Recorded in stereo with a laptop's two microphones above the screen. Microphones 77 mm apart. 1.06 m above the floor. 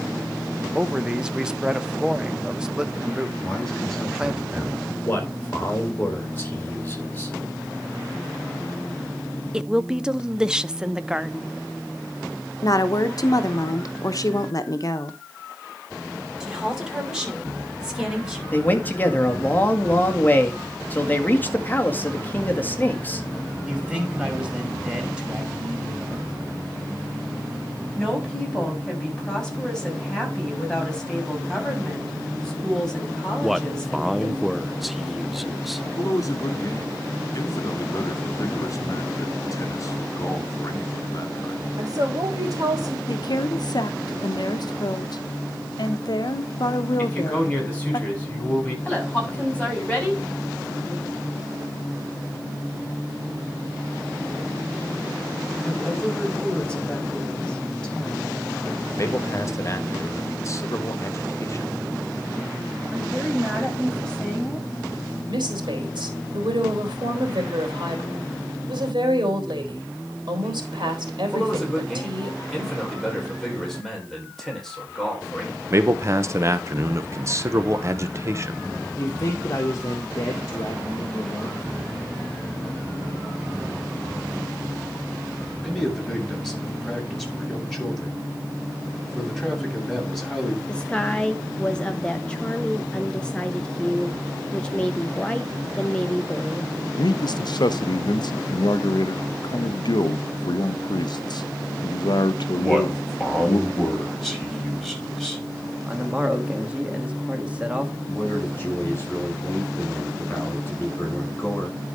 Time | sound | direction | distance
0.8 | a man speaking | 10° right (ahead or behind) | 1.0 m
3.4 | a man speaking | 5° left (ahead or behind) | 7 m
5.0 | a man speaking | 25° left (ahead or behind) | 4 m
9.5 | a woman speaking | 10° right (ahead or behind) | 0.7 m
12.6 | a woman speaking | 50° left (ahead or behind) | 0.9 m
16.4 | a woman speaking | 5° right (ahead or behind) | 5.5 m
18.5 | a man speaking | 25° left (ahead or behind) | 1.8 m
23.6 | a man speaking | 10° right (ahead or behind) | 2 m
27.9 | a woman speaking | 5° left (ahead or behind) | 5.5 m
33.4 | a man speaking | centre (ahead or behind) | 0.6 m
36.0 | a man speaking | 45° left (ahead or behind) | 3 m
41.8 | a woman speaking | 45° right (ahead or behind) | 3 m
43.1 | a woman speaking | 60° left (ahead or behind) | 0.9 m
47.0 | a man speaking | 15° left (ahead or behind) | 7.5 m
48.9 | a woman speaking | 20° left (ahead or behind) | 6.5 m
55.6 | a woman speaking | 10° left (ahead or behind) | 5 m
59.0 | a man speaking | 40° left (ahead or behind) | 1.1 m
62.9 | a woman speaking | 10° left (ahead or behind) | 8 m
65.3 | a woman speaking | 75° right (ahead or behind) | 3.5 m
71.3 | a man speaking | 5° left (ahead or behind) | 5 m
75.7 | a man speaking | 35° right (ahead or behind) | 0.9 m
79.0 | a man speaking | 40° left (ahead or behind) | 1.6 m
85.6 | a man speaking | 5° left (ahead or behind) | 8 m
90.7 | a woman speaking | 15° left (ahead or behind) | 0.6 m
97.0 | a man speaking | 65° left (ahead or behind) | 0.7 m
102.6 | a man speaking | centre (ahead or behind) | 5 m
105.9 | a man speaking | 15° right (ahead or behind) | 1.5 m
108.1 | a man speaking | 25° left (ahead or behind) | 6.5 m